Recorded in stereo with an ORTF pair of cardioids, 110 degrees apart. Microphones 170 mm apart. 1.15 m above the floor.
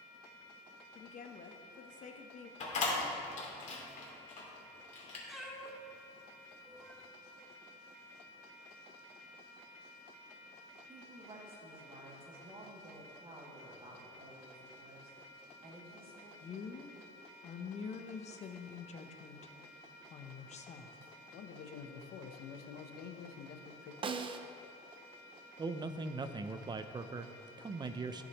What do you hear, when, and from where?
0.9 s a woman speaking: 50° left, 1.1 m
2.6 s a door slam: 45° left, 2.5 m
5.3 s a cat meowing: straight ahead, 1.6 m
10.9 s a woman speaking: 35° right, 2.5 m
16.4 s a woman speaking: 40° left, 0.8 m
21.3 s a man speaking: 65° left, 0.9 m
24.0 s a snare drum: 30° right, 0.6 m
25.6 s a man speaking: 25° right, 0.6 m